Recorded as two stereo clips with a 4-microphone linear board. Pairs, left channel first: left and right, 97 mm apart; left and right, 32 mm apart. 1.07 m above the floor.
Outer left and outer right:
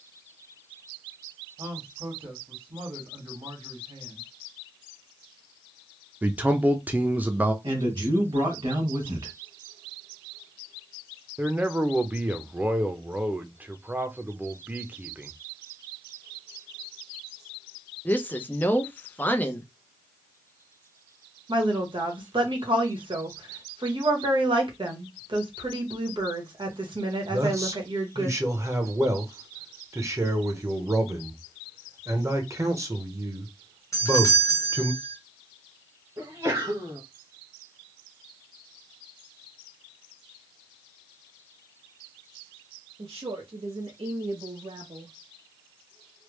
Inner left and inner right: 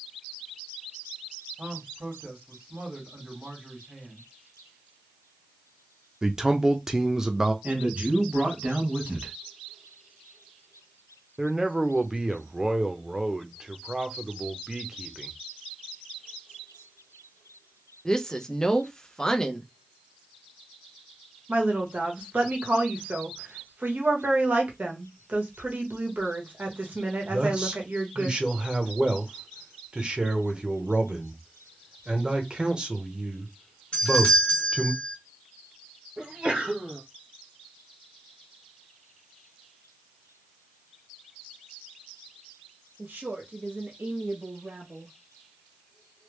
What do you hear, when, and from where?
1.6 s a man speaking: 75° right (ahead or behind), 1.8 m
6.2 s a man speaking: 15° right (ahead or behind), 0.5 m
7.6 s a man speaking: 60° right (ahead or behind), 1.8 m
11.4 s a man speaking: 15° right (ahead or behind), 0.6 m
18.1 s a woman speaking: 20° left (ahead or behind), 0.6 m
21.5 s a woman speaking: 60° right (ahead or behind), 1.2 m
27.3 s a man speaking: 30° right (ahead or behind), 0.9 m
33.9 s a doorbell: 30° left (ahead or behind), 1.5 m
36.2 s a sneeze: 45° right (ahead or behind), 1.5 m
43.0 s a woman speaking: 80° right, 1.1 m